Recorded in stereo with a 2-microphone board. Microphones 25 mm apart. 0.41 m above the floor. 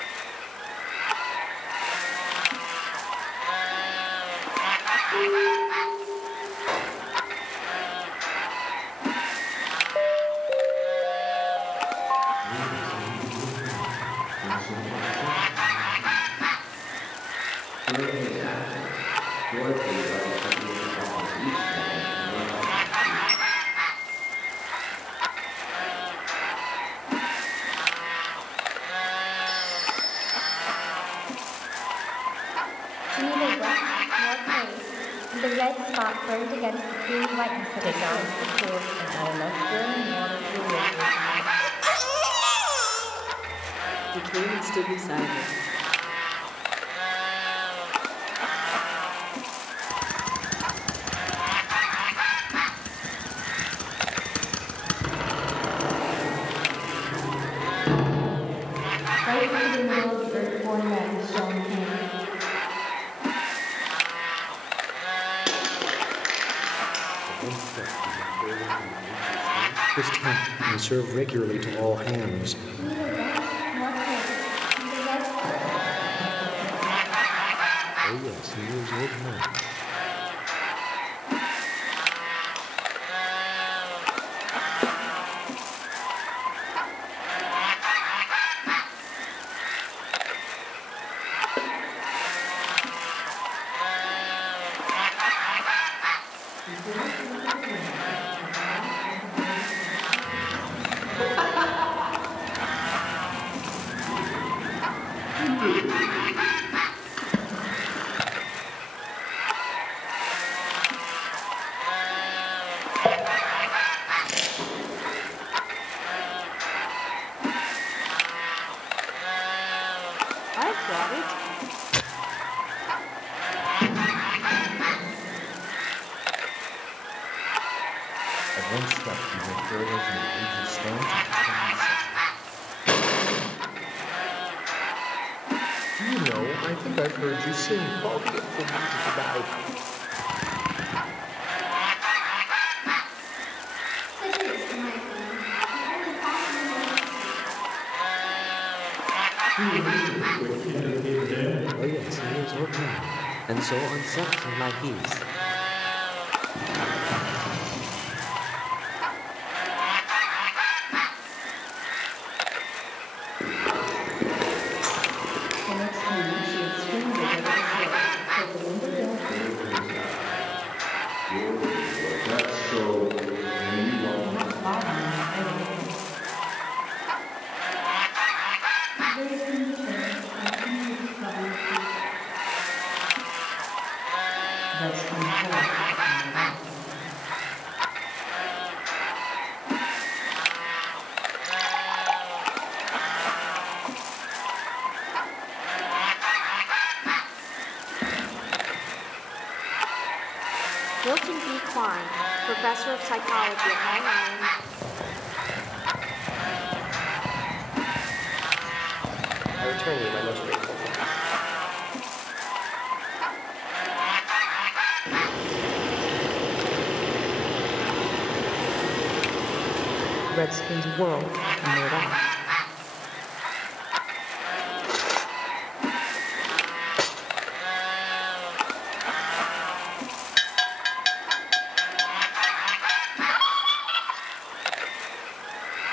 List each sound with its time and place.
5.1 s an alarm: 30° right (ahead or behind), 5 m
6.7 s a pop: 35° right (ahead or behind), 1.5 m
9.9 s an alarm: 30° left (ahead or behind), 1.6 m
12.4 s a man speaking: 60° left (ahead or behind), 5 m
17.9 s a man speaking: 70° left (ahead or behind), 5.5 m
23.3 s a chime: 65° left (ahead or behind), 6 m
29.5 s a phone ringing: 25° left (ahead or behind), 3.5 m
33.1 s a woman speaking: 60° right (ahead or behind), 2.5 m
37.8 s a woman speaking: 55° right (ahead or behind), 1.7 m
41.6 s a baby crying: 15° left (ahead or behind), 1.8 m
44.1 s a woman speaking: 15° right (ahead or behind), 1.4 m
49.9 s typing on a keyboard: 75° left (ahead or behind), 1.4 m
55.0 s a door slam: 10° right (ahead or behind), 3.5 m
59.3 s a woman speaking: 10° left (ahead or behind), 2.5 m
65.5 s crushing: 35° right (ahead or behind), 4 m
67.3 s a man speaking: 30° right (ahead or behind), 1.4 m
70.0 s a man speaking: 10° right (ahead or behind), 1.2 m
72.7 s a woman speaking: 60° left (ahead or behind), 2.5 m
75.4 s laughter: 40° left (ahead or behind), 5.5 m
78.0 s a man speaking: 35° right (ahead or behind), 0.9 m
79.5 s a camera shutter: 55° left (ahead or behind), 1.7 m
82.6 s a ringtone: 40° right (ahead or behind), 4 m
84.8 s a snare drum: 25° left (ahead or behind), 0.5 m
91.6 s a snare drum: 25° left (ahead or behind), 1.2 m
96.7 s a woman speaking: 80° left, 6 m
100.2 s laughter: 40° right (ahead or behind), 5 m
107.2 s a splash: 40° left (ahead or behind), 1.9 m
113.0 s crumpling: 20° right (ahead or behind), 3 m
114.6 s dishes clattering: 25° left (ahead or behind), 2.5 m
120.6 s a woman speaking: 25° left (ahead or behind), 0.8 m
121.9 s tearing paper: 40° left (ahead or behind), 0.5 m
123.8 s a squeak: 15° left (ahead or behind), 5 m
128.6 s a man speaking: 20° right (ahead or behind), 1.6 m
132.9 s an explosion: 65° left (ahead or behind), 0.5 m
136.0 s a man speaking: 15° left (ahead or behind), 1.3 m
138.0 s a man speaking: 35° left (ahead or behind), 1.0 m
140.1 s a squeak: 45° right (ahead or behind), 2 m
144.2 s a woman speaking: 5° right (ahead or behind), 5 m
149.6 s a man speaking: 15° right (ahead or behind), 5.5 m
151.8 s a man speaking: 5° right (ahead or behind), 1.1 m
156.6 s crumpling: 20° right (ahead or behind), 9 m
163.4 s chewing: 25° right (ahead or behind), 4.5 m
165.7 s a woman speaking: 5° right (ahead or behind), 9 m
169.3 s a man speaking: 45° left (ahead or behind), 7 m
172.2 s a man speaking: 40° right (ahead or behind), 5.5 m
174.2 s a woman speaking: 25° right (ahead or behind), 4 m
179.1 s a woman speaking: 65° right (ahead or behind), 4.5 m
184.7 s a woman speaking: 50° left (ahead or behind), 3.5 m
191.4 s a splash: 30° right (ahead or behind), 0.9 m
197.9 s a splash: 15° right (ahead or behind), 5.5 m
201.0 s a woman speaking: 25° right (ahead or behind), 1.0 m
204.6 s writing: 5° left (ahead or behind), 4.5 m
209.6 s a man speaking: 35° left (ahead or behind), 1.6 m
215.1 s boiling: 55° right (ahead or behind), 6 m
220.3 s a woman speaking: 40° left (ahead or behind), 1.0 m
224.6 s cutlery clinking: 15° left (ahead or behind), 0.6 m
230.4 s a bell: 15° left (ahead or behind), 0.5 m
233.3 s a scream: 40° left (ahead or behind), 1.0 m